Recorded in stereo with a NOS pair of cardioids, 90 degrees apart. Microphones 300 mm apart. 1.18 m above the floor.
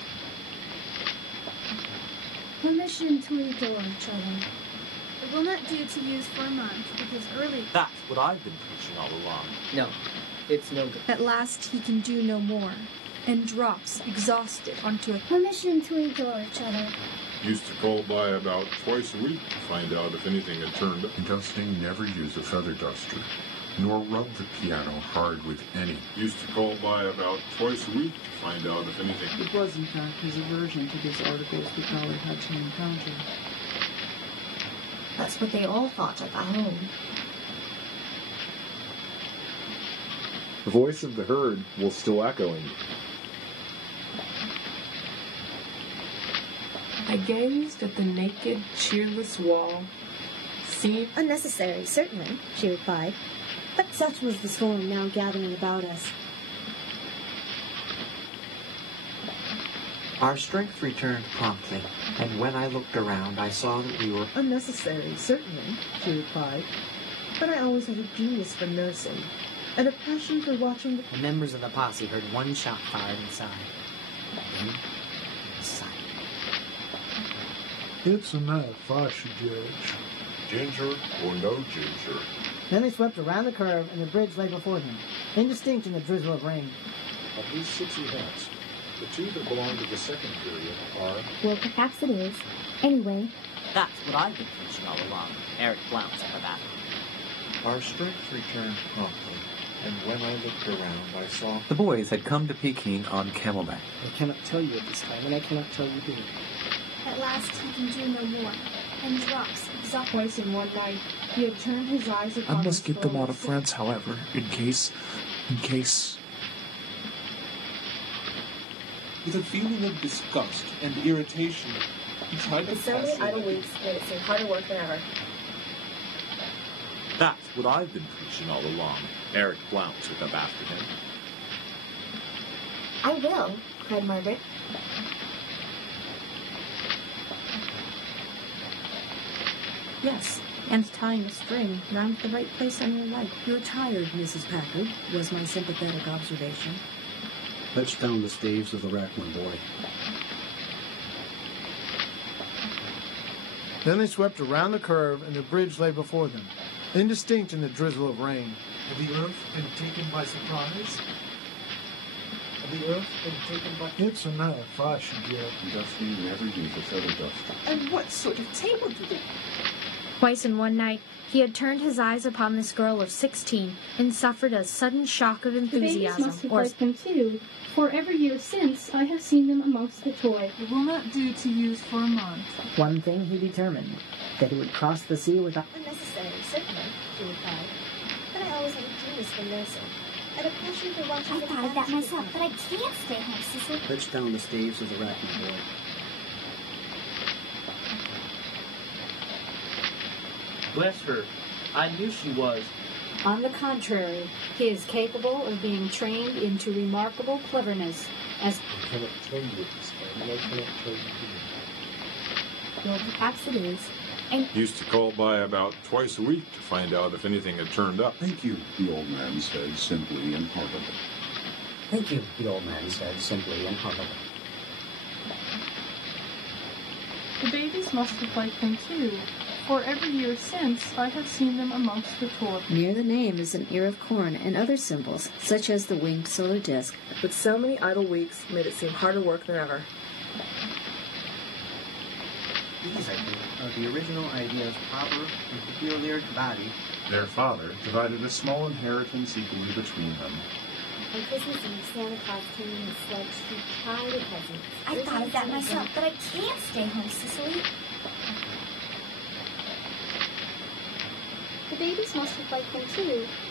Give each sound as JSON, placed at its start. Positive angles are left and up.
{"t": 2.6, "sound": "a woman speaking", "azimuth_deg": -30, "distance_m": 1.4}
{"t": 5.2, "sound": "a woman speaking", "azimuth_deg": -35, "distance_m": 0.9}
{"t": 7.7, "sound": "a man speaking", "azimuth_deg": -70, "distance_m": 0.9}
{"t": 9.7, "sound": "a man speaking", "azimuth_deg": -30, "distance_m": 1.5}
{"t": 11.1, "sound": "a woman speaking", "azimuth_deg": -35, "distance_m": 0.6}
{"t": 15.3, "sound": "a woman speaking", "azimuth_deg": -35, "distance_m": 1.7}
{"t": 17.4, "sound": "a man speaking", "azimuth_deg": -40, "distance_m": 1.2}
{"t": 21.2, "sound": "a man speaking", "azimuth_deg": -55, "distance_m": 1.3}
{"t": 26.1, "sound": "a man speaking", "azimuth_deg": -45, "distance_m": 2.0}
{"t": 29.4, "sound": "a woman speaking", "azimuth_deg": 65, "distance_m": 0.9}
{"t": 35.2, "sound": "a woman speaking", "azimuth_deg": -55, "distance_m": 2.0}
{"t": 40.7, "sound": "a man speaking", "azimuth_deg": -10, "distance_m": 0.6}
{"t": 47.1, "sound": "a woman speaking", "azimuth_deg": -35, "distance_m": 1.6}
{"t": 51.2, "sound": "a woman speaking", "azimuth_deg": -30, "distance_m": 0.6}
{"t": 53.9, "sound": "a woman speaking", "azimuth_deg": -15, "distance_m": 0.8}
{"t": 60.2, "sound": "a man speaking", "azimuth_deg": -45, "distance_m": 2.5}
{"t": 64.3, "sound": "a woman speaking", "azimuth_deg": 35, "distance_m": 0.7}
{"t": 71.1, "sound": "a man speaking", "azimuth_deg": -65, "distance_m": 0.8}
{"t": 78.0, "sound": "a man speaking", "azimuth_deg": -55, "distance_m": 0.7}
{"t": 80.5, "sound": "a man speaking", "azimuth_deg": -25, "distance_m": 2.0}
{"t": 82.7, "sound": "a man speaking", "azimuth_deg": 60, "distance_m": 0.6}
{"t": 87.4, "sound": "a man speaking", "azimuth_deg": -45, "distance_m": 2.5}
{"t": 91.4, "sound": "a woman speaking", "azimuth_deg": 25, "distance_m": 0.7}
{"t": 93.8, "sound": "a man speaking", "azimuth_deg": 70, "distance_m": 0.8}
{"t": 97.6, "sound": "a man speaking", "azimuth_deg": 25, "distance_m": 1.0}
{"t": 101.7, "sound": "a man speaking", "azimuth_deg": -5, "distance_m": 0.8}
{"t": 104.0, "sound": "a man speaking", "azimuth_deg": -65, "distance_m": 0.8}
{"t": 107.0, "sound": "a woman speaking", "azimuth_deg": -50, "distance_m": 1.9}
{"t": 110.1, "sound": "a woman speaking", "azimuth_deg": -20, "distance_m": 1.2}
{"t": 112.5, "sound": "a woman speaking", "azimuth_deg": -5, "distance_m": 0.7}
{"t": 119.2, "sound": "a man speaking", "azimuth_deg": -20, "distance_m": 1.3}
{"t": 122.7, "sound": "a woman speaking", "azimuth_deg": -20, "distance_m": 2.0}
{"t": 127.2, "sound": "a man speaking", "azimuth_deg": -40, "distance_m": 0.7}
{"t": 133.0, "sound": "a woman speaking", "azimuth_deg": -55, "distance_m": 2.0}
{"t": 140.0, "sound": "a woman speaking", "azimuth_deg": -40, "distance_m": 0.8}
{"t": 143.5, "sound": "a woman speaking", "azimuth_deg": -40, "distance_m": 0.9}
{"t": 147.8, "sound": "a man speaking", "azimuth_deg": -55, "distance_m": 1.4}
{"t": 153.8, "sound": "a man speaking", "azimuth_deg": 65, "distance_m": 0.6}
{"t": 158.9, "sound": "a man speaking", "azimuth_deg": -60, "distance_m": 1.9}
{"t": 162.6, "sound": "a man speaking", "azimuth_deg": -10, "distance_m": 1.5}
{"t": 164.0, "sound": "a man speaking", "azimuth_deg": -70, "distance_m": 1.3}
{"t": 165.6, "sound": "a man speaking", "azimuth_deg": -20, "distance_m": 1.0}
{"t": 167.7, "sound": "a woman speaking", "azimuth_deg": 65, "distance_m": 0.9}
{"t": 170.2, "sound": "a woman speaking", "azimuth_deg": 45, "distance_m": 0.6}
{"t": 175.7, "sound": "a woman speaking", "azimuth_deg": -25, "distance_m": 1.2}
{"t": 180.6, "sound": "a woman speaking", "azimuth_deg": 5, "distance_m": 1.5}
{"t": 182.8, "sound": "a man speaking", "azimuth_deg": -50, "distance_m": 0.6}
{"t": 185.7, "sound": "a woman speaking", "azimuth_deg": -40, "distance_m": 2.5}
{"t": 191.3, "sound": "a woman speaking", "azimuth_deg": -20, "distance_m": 2.5}
{"t": 193.9, "sound": "a man speaking", "azimuth_deg": -40, "distance_m": 1.0}
{"t": 200.7, "sound": "a man speaking", "azimuth_deg": -55, "distance_m": 1.9}
{"t": 203.2, "sound": "a woman speaking", "azimuth_deg": -20, "distance_m": 1.7}
{"t": 208.7, "sound": "a man speaking", "azimuth_deg": -25, "distance_m": 2.0}
{"t": 212.8, "sound": "a woman speaking", "azimuth_deg": -55, "distance_m": 1.5}
{"t": 214.5, "sound": "a man speaking", "azimuth_deg": -65, "distance_m": 0.9}
{"t": 218.2, "sound": "a man speaking", "azimuth_deg": -30, "distance_m": 1.3}
{"t": 221.9, "sound": "a man speaking", "azimuth_deg": -15, "distance_m": 1.7}
{"t": 227.4, "sound": "a woman speaking", "azimuth_deg": 5, "distance_m": 1.4}
{"t": 232.7, "sound": "a woman speaking", "azimuth_deg": 30, "distance_m": 0.8}
{"t": 237.2, "sound": "a woman speaking", "azimuth_deg": 35, "distance_m": 1.0}
{"t": 242.8, "sound": "a man speaking", "azimuth_deg": -40, "distance_m": 2.0}
{"t": 247.1, "sound": "a man speaking", "azimuth_deg": -60, "distance_m": 2.0}
{"t": 251.1, "sound": "a woman speaking", "azimuth_deg": -5, "distance_m": 1.4}
{"t": 254.9, "sound": "a woman speaking", "azimuth_deg": -40, "distance_m": 2.5}
{"t": 261.7, "sound": "a woman speaking", "azimuth_deg": 15, "distance_m": 1.1}